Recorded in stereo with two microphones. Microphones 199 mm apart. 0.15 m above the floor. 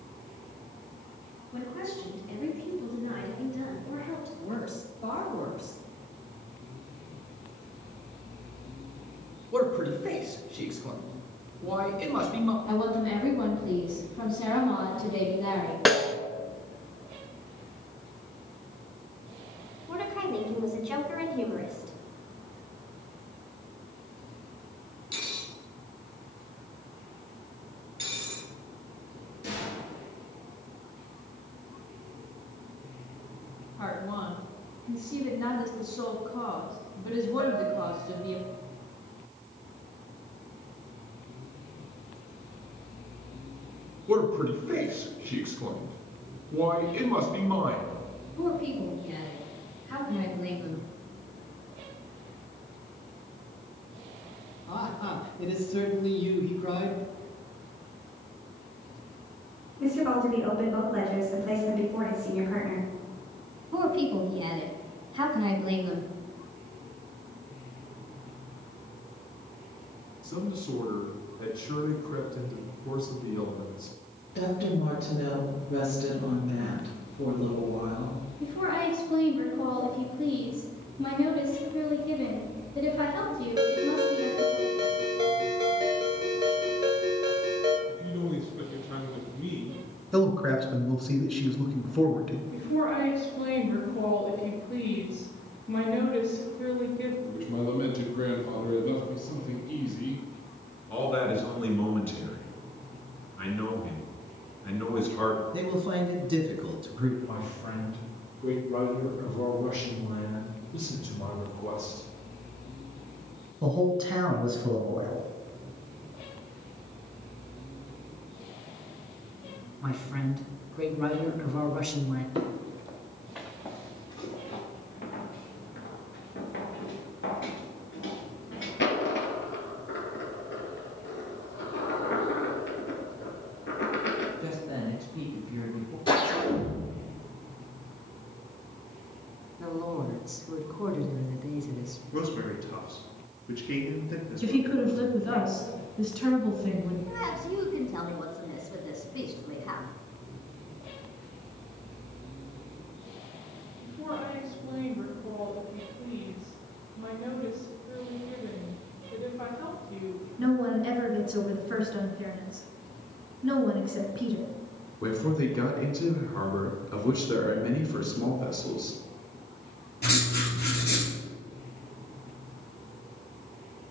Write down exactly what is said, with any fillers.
When questioned, every pupil denied having done or helped worse, far worse. What a pretty face, she exclaimed. Why, it must be Mo- I welcome everyone, please, from Sarah Maud to baby Larry. Mordecai Lincoln was a joker and humorist. Part one. Conceive it not as the sole cause, but as one of the causes of the What a pretty face, she exclaimed. Why, it must be mine. Poor people, he added. How can I blame them? Ah, ah, it is certainly you, he cried. Mister Balderby opened both ledgers and placed them before his senior partner. Poor people, he added. How can I blame them? Some disorder had surely crept into the course of the elements. Doctor Martineau rested on that for a little while. Before I explain, recall, if you please, my notice clearly given, that if I helped you, it must be at the... If you'd only spent your time with me... Fellow craftsmen will see that she is looking forward to. Before I explain, recall, if you please, my notice clearly given... Which my lamented grandfather had left me something easy. All that is only momentary. I know him. I know his heart. They will find it difficult to prove. My friend, great writer of our Russian land, listen to my request. The whole town was full of oil. My friend, great writer of our Russian land. Who had quartered him in the days of his rosemary tufts, which gave him thickness. If he could have lived with us, this terrible thing would... Perhaps you can tell me what's amiss with this beastly hound. Before I explain, recall, if you please, my notice clearly given, that if I helped you... No one ever gets over the first unfairness. No one except Peter. Wherefore they got into the harbor, of which there are many for small vessels,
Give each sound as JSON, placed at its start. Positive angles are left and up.
{"t": 1.5, "sound": "a woman speaking", "side_deg": 35, "distance_m": 1.5}
{"t": 4.4, "sound": "a woman speaking", "side_deg": 35, "distance_m": 1.9}
{"t": 9.5, "sound": "a man speaking", "side_deg": -5, "distance_m": 1.1}
{"t": 12.7, "sound": "a woman speaking", "side_deg": 25, "distance_m": 1.4}
{"t": 15.8, "sound": "a snare drum", "side_deg": 0, "distance_m": 0.6}
{"t": 19.9, "sound": "a woman speaking", "side_deg": -5, "distance_m": 1.4}
{"t": 25.1, "sound": "cutlery clinking", "side_deg": -25, "distance_m": 1.7}
{"t": 29.4, "sound": "a gunshot", "side_deg": 55, "distance_m": 3.0}
{"t": 33.8, "sound": "a woman speaking", "side_deg": 20, "distance_m": 1.0}
{"t": 37.4, "sound": "a piano", "side_deg": 45, "distance_m": 1.3}
{"t": 44.1, "sound": "a man speaking", "side_deg": -10, "distance_m": 1.2}
{"t": 48.4, "sound": "a woman speaking", "side_deg": 5, "distance_m": 1.7}
{"t": 54.7, "sound": "a man speaking", "side_deg": 30, "distance_m": 1.3}
{"t": 59.8, "sound": "a woman speaking", "side_deg": -5, "distance_m": 2.0}
{"t": 63.7, "sound": "a woman speaking", "side_deg": -25, "distance_m": 1.1}
{"t": 70.2, "sound": "a man speaking", "side_deg": 20, "distance_m": 1.5}
{"t": 74.3, "sound": "a woman speaking", "side_deg": 55, "distance_m": 2.5}
{"t": 78.4, "sound": "a woman speaking", "side_deg": 25, "distance_m": 3.0}
{"t": 83.6, "sound": "a ringtone", "side_deg": -20, "distance_m": 1.1}
{"t": 87.9, "sound": "a man speaking", "side_deg": 5, "distance_m": 2.5}
{"t": 90.1, "sound": "a man speaking", "side_deg": 0, "distance_m": 1.3}
{"t": 92.5, "sound": "a woman speaking", "side_deg": 65, "distance_m": 2.5}
{"t": 97.2, "sound": "a man speaking", "side_deg": 45, "distance_m": 1.6}
{"t": 100.9, "sound": "a man speaking", "side_deg": 10, "distance_m": 1.9}
{"t": 105.5, "sound": "a man speaking", "side_deg": -25, "distance_m": 1.1}
{"t": 107.2, "sound": "a man speaking", "side_deg": 35, "distance_m": 2.0}
{"t": 113.6, "sound": "a man speaking", "side_deg": -25, "distance_m": 1.3}
{"t": 119.8, "sound": "a man speaking", "side_deg": 0, "distance_m": 1.2}
{"t": 122.3, "sound": "footsteps", "side_deg": -25, "distance_m": 1.2}
{"t": 128.8, "sound": "a dropped coin", "side_deg": 65, "distance_m": 1.3}
{"t": 134.4, "sound": "a man speaking", "side_deg": -20, "distance_m": 3.0}
{"t": 136.1, "sound": "a whoosh", "side_deg": 25, "distance_m": 1.2}
{"t": 139.6, "sound": "a woman speaking", "side_deg": 0, "distance_m": 1.0}
{"t": 142.1, "sound": "a man speaking", "side_deg": 50, "distance_m": 1.5}
{"t": 144.4, "sound": "a woman speaking", "side_deg": 5, "distance_m": 2.0}
{"t": 147.1, "sound": "a woman speaking", "side_deg": 20, "distance_m": 1.1}
{"t": 153.8, "sound": "a woman speaking", "side_deg": 20, "distance_m": 2.0}
{"t": 160.4, "sound": "a woman speaking", "side_deg": -25, "distance_m": 1.6}
{"t": 165.0, "sound": "a man speaking", "side_deg": 20, "distance_m": 1.5}
{"t": 170.0, "sound": "writing", "side_deg": 55, "distance_m": 1.9}